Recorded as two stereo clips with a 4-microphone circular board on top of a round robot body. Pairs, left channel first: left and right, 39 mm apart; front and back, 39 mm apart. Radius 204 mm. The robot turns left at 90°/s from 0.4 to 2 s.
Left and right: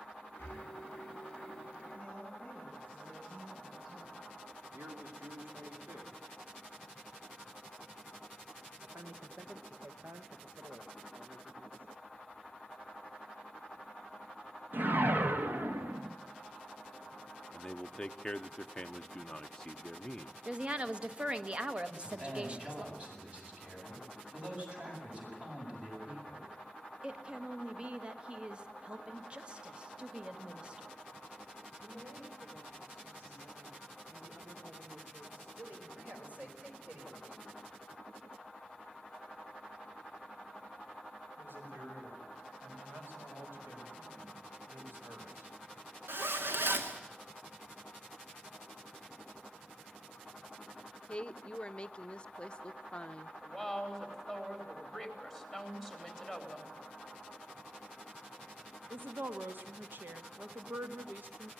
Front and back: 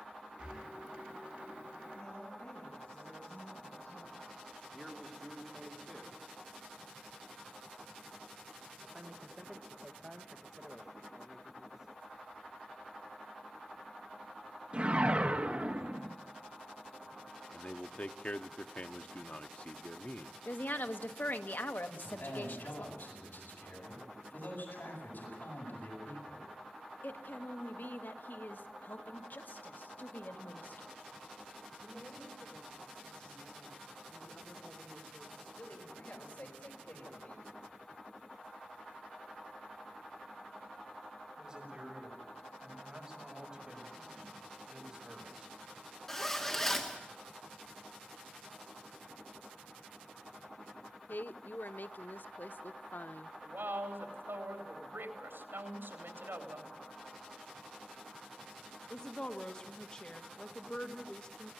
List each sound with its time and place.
0.4 s breathing: 115° left, 1.9 m; by 0.7 s 90° left, 1.9 m
1.9 s a woman speaking: 45° right, 9 m; by 4.3 s 50° right, 9 m
4.7 s a man speaking: 85° right, 3.5 m
8.8 s a man speaking: 105° right, 1.3 m
14.7 s a whoosh: 120° right, 1.1 m
17.5 s a man speaking: 20° left, 0.8 m
20.4 s a woman speaking: 25° right, 1.1 m
21.9 s a man speaking: 25° right, 8 m
27.0 s a woman speaking: 25° right, 1.6 m
31.8 s a woman speaking: 55° right, 4 m
35.6 s a man speaking: 35° right, 4.5 m
41.4 s a woman speaking: 110° right, 6.5 m
46.1 s a zipper: 75° right, 1.9 m
51.1 s a woman speaking: 30° left, 0.7 m
53.4 s a woman speaking: 170° right, 3.5 m
58.9 s a woman speaking: 65° right, 1.7 m